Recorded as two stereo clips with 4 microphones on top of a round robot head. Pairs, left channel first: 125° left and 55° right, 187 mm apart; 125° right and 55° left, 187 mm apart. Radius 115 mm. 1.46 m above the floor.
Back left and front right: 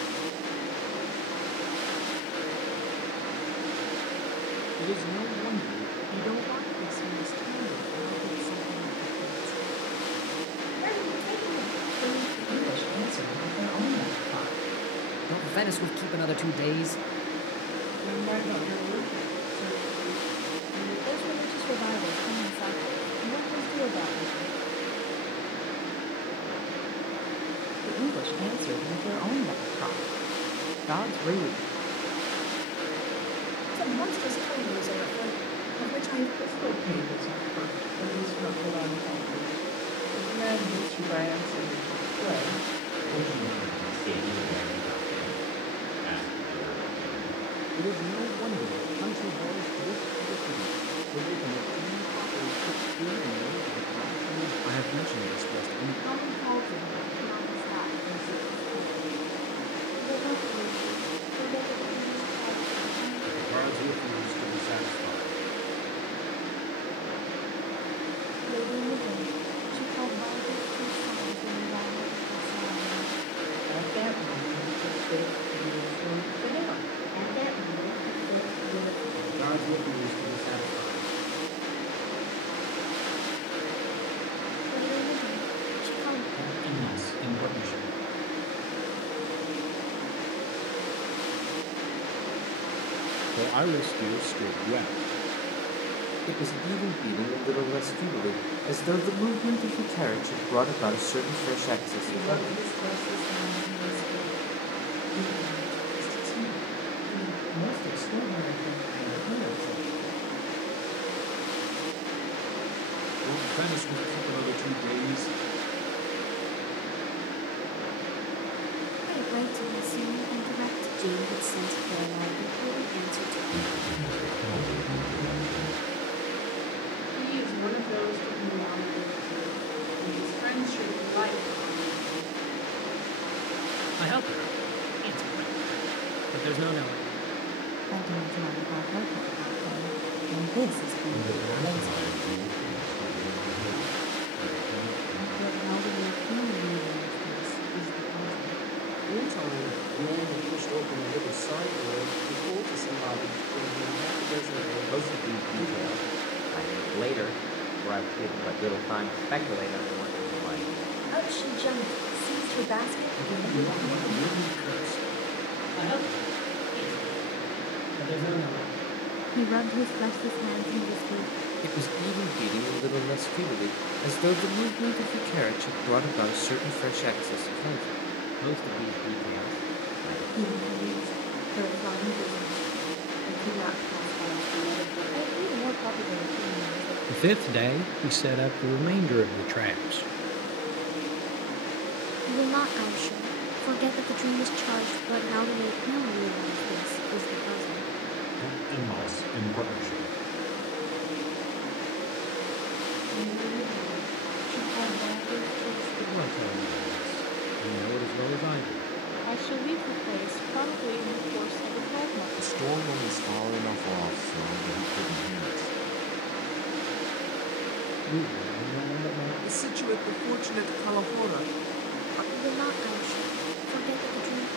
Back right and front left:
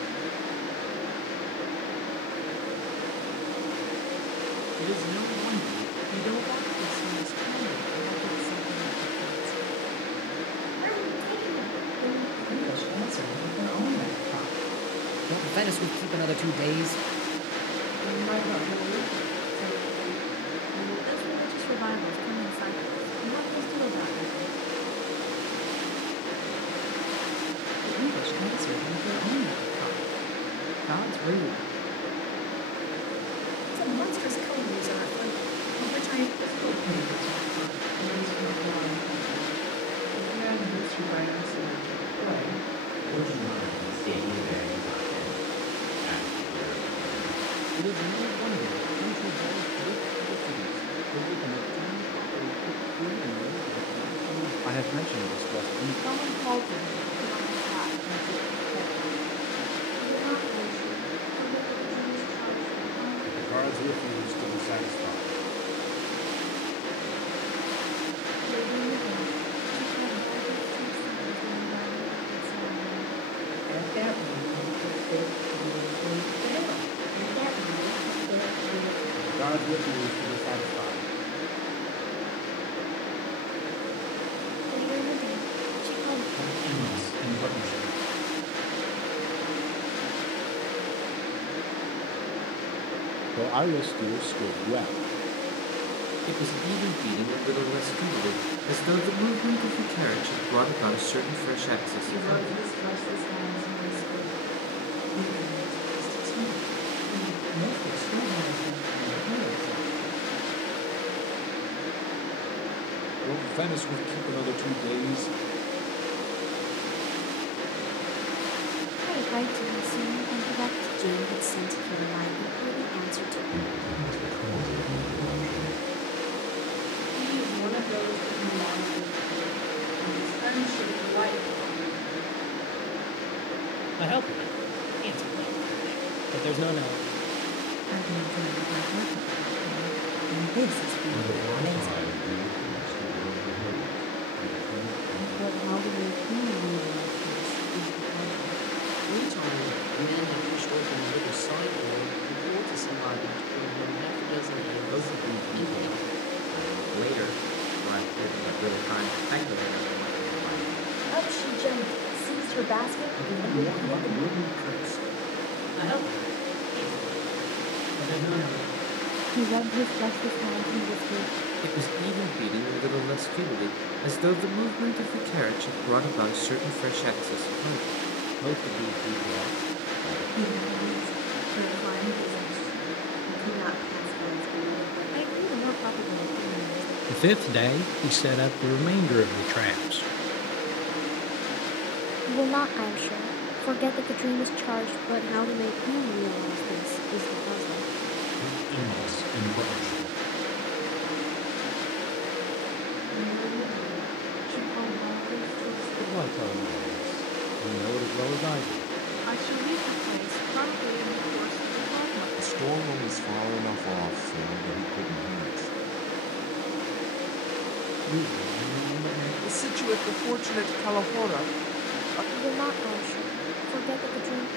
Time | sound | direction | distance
4.8 | a man speaking | 60° left | 1.7 m
6.1 | a woman speaking | 85° right | 1.1 m
10.8 | a woman speaking | 80° left | 2.5 m
12.4 | a woman speaking | 15° left | 9.5 m
15.3 | a man speaking | 95° left | 1.3 m
18.0 | a woman speaking | straight ahead | 8 m
21.1 | a woman speaking | 60° left | 2.5 m
27.9 | a woman speaking | 30° left | 1.4 m
33.8 | a man speaking | 165° right | 3.5 m
36.4 | a woman speaking | 40° left | 9 m
43.0 | a man speaking | straight ahead | 7 m
47.8 | a man speaking | 20° left | 0.8 m
54.6 | a man speaking | 45° right | 1.1 m
56.0 | a woman speaking | 135° left | 3 m
60.0 | a woman speaking | 65° left | 4.5 m
63.3 | a man speaking | 80° right | 1.8 m
68.5 | a woman speaking | 15° left | 1.3 m
73.7 | a woman speaking | 10° left | 5 m
77.1 | a woman speaking | 90° left | 7.5 m
79.2 | a man speaking | 25° right | 2.5 m
84.7 | a woman speaking | 105° left | 1.6 m
86.4 | a man speaking | 5° left | 7.5 m
93.4 | a man speaking | 10° right | 0.9 m
96.3 | a man speaking | 50° left | 2.0 m
102.1 | a woman speaking | 65° left | 7 m
107.5 | a man speaking | 90° left | 2 m
113.2 | a man speaking | 60° right | 1.7 m
119.0 | a woman speaking | 150° left | 3 m
121.0 | a woman speaking | 105° right | 1.8 m
123.5 | a man speaking | 15° left | 7 m
127.2 | a woman speaking | 95° left | 8 m
134.0 | a woman speaking | 70° right | 1.2 m
137.9 | a woman speaking | 15° left | 2 m
141.1 | a man speaking | 20° right | 10 m
145.4 | a woman speaking | 170° left | 1.6 m
149.1 | a woman speaking | 130° right | 2 m
154.9 | a man speaking | 40° left | 1.9 m
161.1 | a woman speaking | 160° left | 6 m
163.2 | a man speaking | 130° left | 4 m
165.8 | a woman speaking | 65° left | 5.5 m
169.3 | a woman speaking | 115° left | 0.6 m
171.6 | a man speaking | 85° left | 0.9 m
178.4 | a man speaking | 150° left | 0.9 m
180.4 | a woman speaking | 55° left | 3 m
185.1 | a woman speaking | 125° right | 0.9 m
187.1 | a man speaking | 100° right | 0.7 m
192.3 | a woman speaking | 45° right | 1.0 m
195.1 | a woman speaking | 85° right | 0.6 m
198.4 | a man speaking | 155° right | 3 m
203.1 | a woman speaking | 65° left | 4 m
206.0 | a man speaking | 160° left | 0.6 m
209.3 | a woman speaking | 65° left | 1.0 m
212.4 | a man speaking | straight ahead | 0.9 m
218.1 | a man speaking | 70° left | 1.5 m
219.4 | a woman speaking | 35° right | 1.5 m
222.3 | a woman speaking | 25° right | 0.7 m